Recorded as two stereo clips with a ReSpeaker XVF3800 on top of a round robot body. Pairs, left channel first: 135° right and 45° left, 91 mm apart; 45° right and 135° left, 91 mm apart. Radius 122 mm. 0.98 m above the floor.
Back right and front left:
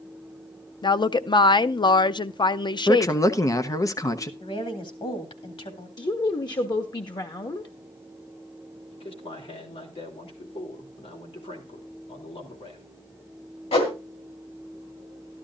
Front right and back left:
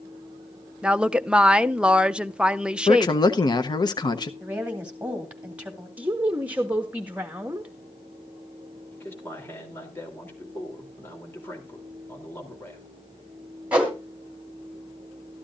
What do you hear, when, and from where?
0.8 s a woman speaking: 145° right, 0.6 m
2.9 s a woman speaking: 85° right, 0.9 m
4.4 s a woman speaking: 150° right, 2.5 m
6.0 s a woman speaking: 155° right, 1.1 m
8.9 s a man speaking: 110° right, 3 m
13.7 s a whoosh: 145° right, 2.5 m